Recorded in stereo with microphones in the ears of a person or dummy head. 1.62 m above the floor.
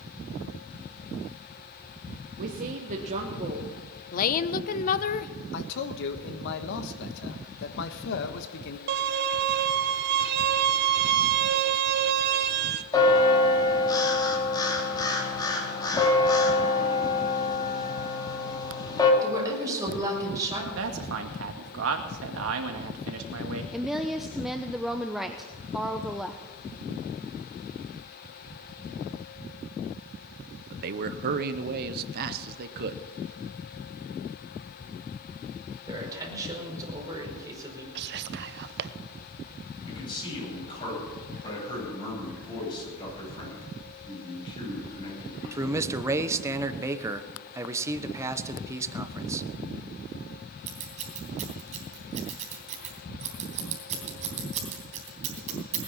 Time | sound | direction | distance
2.4 | a woman speaking | 55° right (ahead or behind) | 1.1 m
4.1 | a woman speaking | 45° left (ahead or behind) | 0.9 m
5.5 | a man speaking | 65° left (ahead or behind) | 1.3 m
8.9 | a violin | 60° right (ahead or behind) | 1.1 m
12.9 | a bell | 20° left (ahead or behind) | 3 m
19.2 | a woman speaking | 25° right (ahead or behind) | 6 m
20.7 | a man speaking | 75° right (ahead or behind) | 1.9 m
23.7 | a woman speaking | 5° right (ahead or behind) | 0.7 m
30.7 | a man speaking | 55° right (ahead or behind) | 0.9 m
35.9 | a man speaking | 25° right (ahead or behind) | 5 m
38.0 | whispering | 65° right (ahead or behind) | 0.9 m
39.9 | a man speaking | 25° left (ahead or behind) | 10 m
45.5 | a man speaking | 20° right (ahead or behind) | 1.1 m
50.7 | scissors | 40° right (ahead or behind) | 3 m